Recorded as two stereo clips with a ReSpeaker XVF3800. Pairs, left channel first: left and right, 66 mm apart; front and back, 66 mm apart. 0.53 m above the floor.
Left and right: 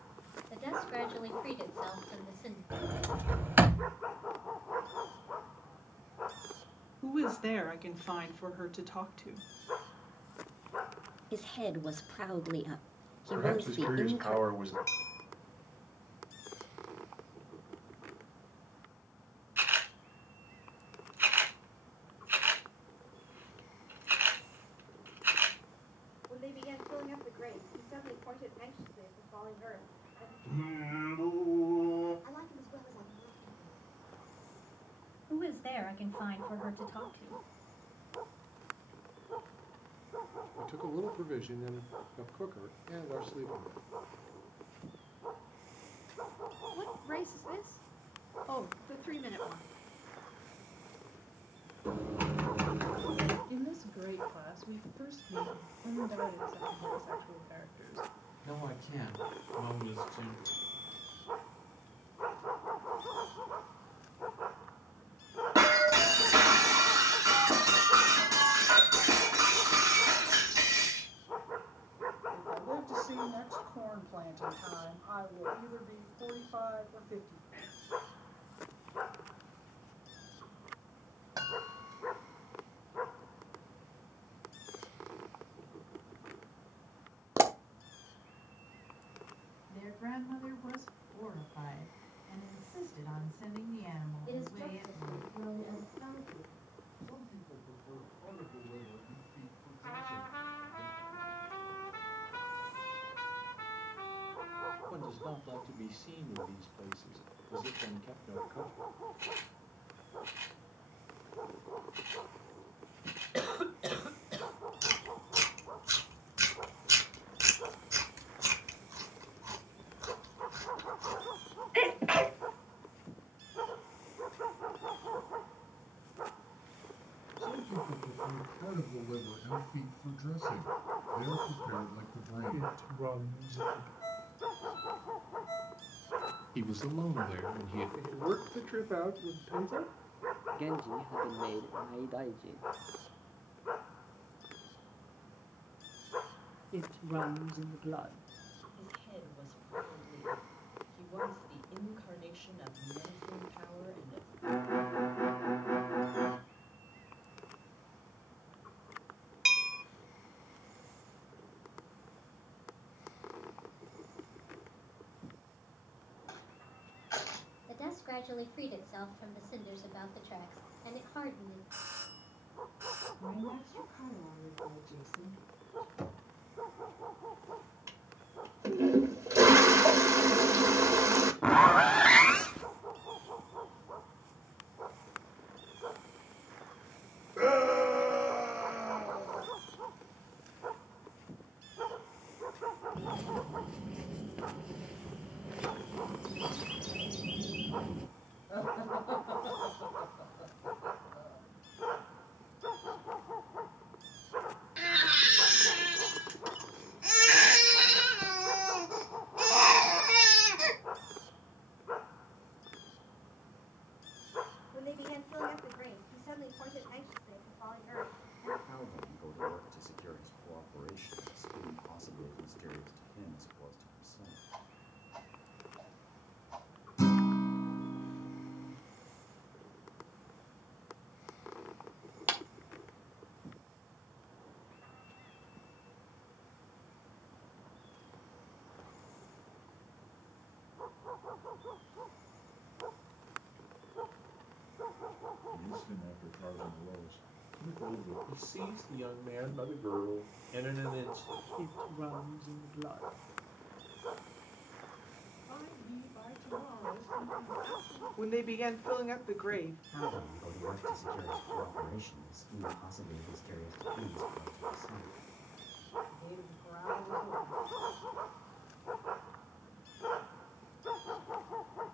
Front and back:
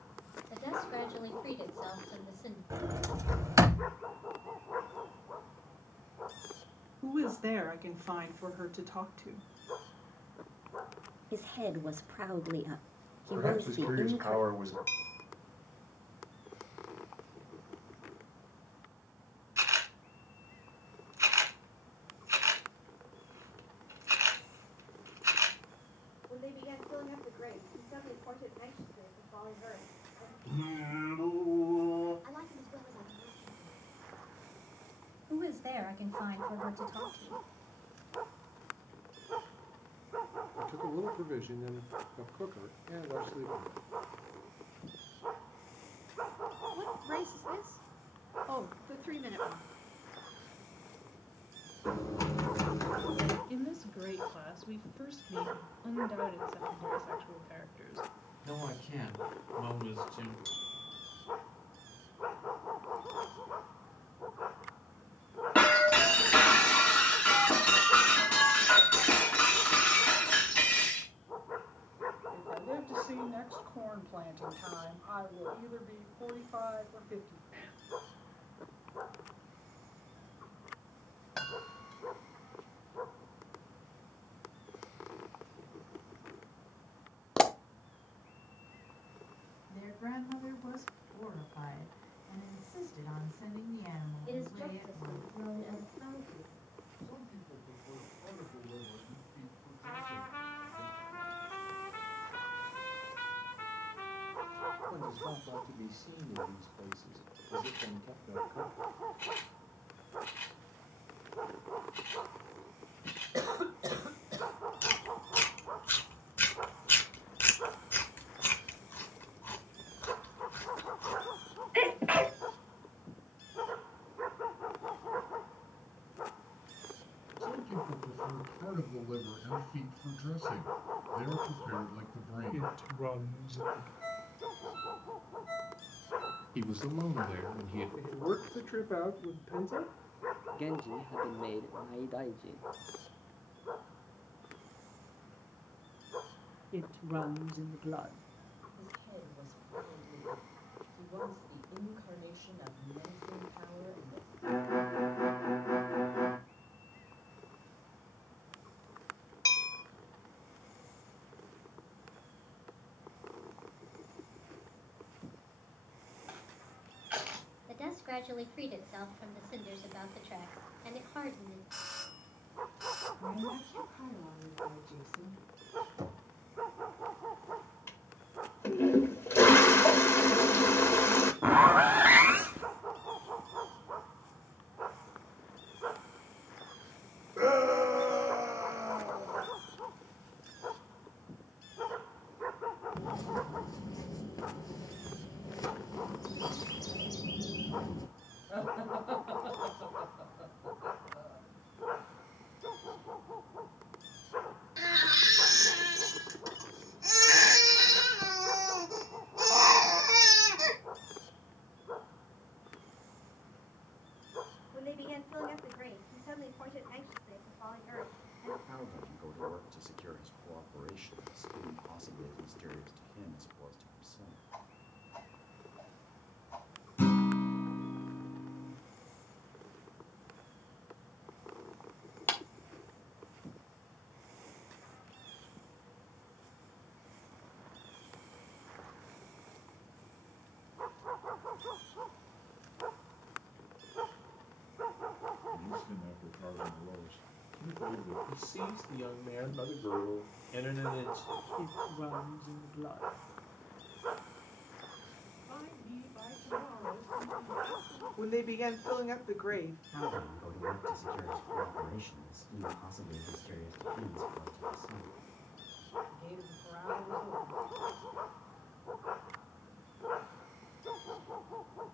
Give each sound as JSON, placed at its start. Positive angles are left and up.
{"t": 0.5, "sound": "a woman speaking", "azimuth_deg": 15, "distance_m": 2.5}
{"t": 2.7, "sound": "a sliding door", "azimuth_deg": -145, "distance_m": 1.0}
{"t": 7.0, "sound": "a woman speaking", "azimuth_deg": 170, "distance_m": 1.5}
{"t": 11.3, "sound": "a woman speaking", "azimuth_deg": 165, "distance_m": 0.8}
{"t": 13.4, "sound": "a man speaking", "azimuth_deg": -165, "distance_m": 2.0}
{"t": 14.9, "sound": "a bell", "azimuth_deg": 45, "distance_m": 0.6}
{"t": 19.6, "sound": "a camera shutter", "azimuth_deg": -140, "distance_m": 1.1}
{"t": 26.3, "sound": "a woman speaking", "azimuth_deg": 20, "distance_m": 2.0}
{"t": 30.4, "sound": "singing", "azimuth_deg": 45, "distance_m": 5.5}
{"t": 32.2, "sound": "a woman speaking", "azimuth_deg": 100, "distance_m": 2.5}
{"t": 35.3, "sound": "a woman speaking", "azimuth_deg": 145, "distance_m": 2.5}
{"t": 40.6, "sound": "a man speaking", "azimuth_deg": -155, "distance_m": 1.1}
{"t": 46.7, "sound": "a woman speaking", "azimuth_deg": 135, "distance_m": 1.1}
{"t": 51.9, "sound": "typing on a keyboard", "azimuth_deg": -30, "distance_m": 1.5}
{"t": 53.5, "sound": "a woman speaking", "azimuth_deg": -100, "distance_m": 1.8}
{"t": 58.4, "sound": "a man speaking", "azimuth_deg": 75, "distance_m": 4.0}
{"t": 60.5, "sound": "a bell", "azimuth_deg": 80, "distance_m": 6.0}
{"t": 65.5, "sound": "breaking glass", "azimuth_deg": -70, "distance_m": 2.5}
{"t": 72.3, "sound": "a woman speaking", "azimuth_deg": -120, "distance_m": 1.9}
{"t": 77.5, "sound": "whispering", "azimuth_deg": 120, "distance_m": 1.6}
{"t": 81.4, "sound": "a chime", "azimuth_deg": -85, "distance_m": 2.0}
{"t": 87.4, "sound": "a pop", "azimuth_deg": -75, "distance_m": 0.7}
{"t": 89.7, "sound": "a woman speaking", "azimuth_deg": 25, "distance_m": 4.0}
{"t": 94.3, "sound": "a woman speaking", "azimuth_deg": 80, "distance_m": 5.0}
{"t": 97.0, "sound": "a man speaking", "azimuth_deg": 35, "distance_m": 4.0}
{"t": 99.8, "sound": "a trumpet", "azimuth_deg": 55, "distance_m": 3.5}
{"t": 104.9, "sound": "a man speaking", "azimuth_deg": -165, "distance_m": 2.5}
{"t": 107.6, "sound": "a camera shutter", "azimuth_deg": -50, "distance_m": 2.0}
{"t": 113.3, "sound": "a cough", "azimuth_deg": -170, "distance_m": 2.0}
{"t": 114.8, "sound": "chewing", "azimuth_deg": -55, "distance_m": 1.1}
{"t": 121.7, "sound": "a sneeze", "azimuth_deg": -150, "distance_m": 0.8}
{"t": 127.4, "sound": "a man speaking", "azimuth_deg": 80, "distance_m": 6.5}
{"t": 132.5, "sound": "a woman speaking", "azimuth_deg": -85, "distance_m": 1.2}
{"t": 134.0, "sound": "a ringtone", "azimuth_deg": 75, "distance_m": 4.5}
{"t": 136.6, "sound": "a man speaking", "azimuth_deg": 170, "distance_m": 1.0}
{"t": 138.0, "sound": "a woman speaking", "azimuth_deg": -35, "distance_m": 1.3}
{"t": 140.5, "sound": "a man speaking", "azimuth_deg": -50, "distance_m": 0.7}
{"t": 146.7, "sound": "a woman speaking", "azimuth_deg": -140, "distance_m": 0.8}
{"t": 148.8, "sound": "a woman speaking", "azimuth_deg": -175, "distance_m": 3.0}
{"t": 154.4, "sound": "a violin", "azimuth_deg": 35, "distance_m": 4.5}
{"t": 159.4, "sound": "a bell", "azimuth_deg": -10, "distance_m": 0.7}
{"t": 166.3, "sound": "crushing", "azimuth_deg": 110, "distance_m": 3.0}
{"t": 167.7, "sound": "a woman speaking", "azimuth_deg": 105, "distance_m": 3.0}
{"t": 171.7, "sound": "a doorbell", "azimuth_deg": -95, "distance_m": 1.8}
{"t": 173.2, "sound": "a woman speaking", "azimuth_deg": 75, "distance_m": 4.5}
{"t": 176.0, "sound": "knocking", "azimuth_deg": -170, "distance_m": 1.6}
{"t": 177.9, "sound": "a toilet flushing", "azimuth_deg": -55, "distance_m": 0.9}
{"t": 181.4, "sound": "a zipper", "azimuth_deg": 150, "distance_m": 0.7}
{"t": 187.4, "sound": "a shout", "azimuth_deg": -155, "distance_m": 2.0}
{"t": 192.9, "sound": "a bird", "azimuth_deg": -15, "distance_m": 1.7}
{"t": 198.5, "sound": "laughter", "azimuth_deg": 70, "distance_m": 5.5}
{"t": 204.8, "sound": "a baby crying", "azimuth_deg": -160, "distance_m": 2.0}
{"t": 214.7, "sound": "a woman speaking", "azimuth_deg": 55, "distance_m": 3.5}
{"t": 218.7, "sound": "a man speaking", "azimuth_deg": 105, "distance_m": 1.7}
{"t": 224.5, "sound": "a whoosh", "azimuth_deg": -20, "distance_m": 1.5}
{"t": 227.0, "sound": "a guitar", "azimuth_deg": 55, "distance_m": 1.4}
{"t": 232.3, "sound": "a clap", "azimuth_deg": -45, "distance_m": 1.4}
{"t": 238.8, "sound": "whispering", "azimuth_deg": -80, "distance_m": 2.0}
{"t": 245.5, "sound": "a man speaking", "azimuth_deg": 65, "distance_m": 6.5}
{"t": 248.3, "sound": "a man speaking", "azimuth_deg": -50, "distance_m": 1.8}
{"t": 251.6, "sound": "a woman speaking", "azimuth_deg": -40, "distance_m": 0.9}
{"t": 255.5, "sound": "a woman speaking", "azimuth_deg": 60, "distance_m": 4.5}
{"t": 258.2, "sound": "a woman speaking", "azimuth_deg": 35, "distance_m": 1.3}
{"t": 259.9, "sound": "a man speaking", "azimuth_deg": 55, "distance_m": 5.0}
{"t": 266.1, "sound": "a man speaking", "azimuth_deg": 105, "distance_m": 3.5}